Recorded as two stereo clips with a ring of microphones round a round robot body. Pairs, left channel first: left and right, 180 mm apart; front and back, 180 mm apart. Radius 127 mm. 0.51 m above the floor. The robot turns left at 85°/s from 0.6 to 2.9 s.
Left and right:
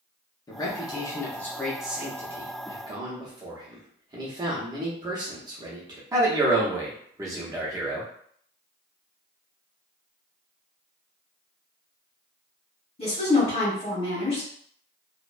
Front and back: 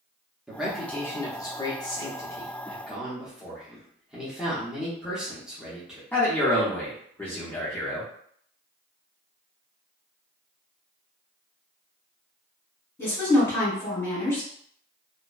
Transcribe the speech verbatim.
The reputation of his great sanctity had gone before him, and he found many persons ready to... "Have it your own way," resumed our hero. This was no time for manners.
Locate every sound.
0.5 s a man speaking: 95° left, 0.6 m; by 6.0 s 100° right, 0.6 m
6.1 s a man speaking: 60° right, 0.6 m
13.0 s a woman speaking: 70° left, 1.6 m